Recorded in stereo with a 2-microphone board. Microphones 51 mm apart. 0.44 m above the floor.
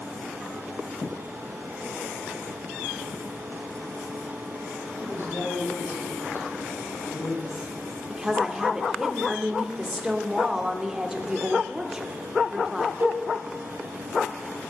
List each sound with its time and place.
5.0 s a woman speaking: 65° left (ahead or behind), 3 m
8.1 s a woman speaking: 10° right (ahead or behind), 0.8 m
13.0 s a cowbell: 55° right (ahead or behind), 1.9 m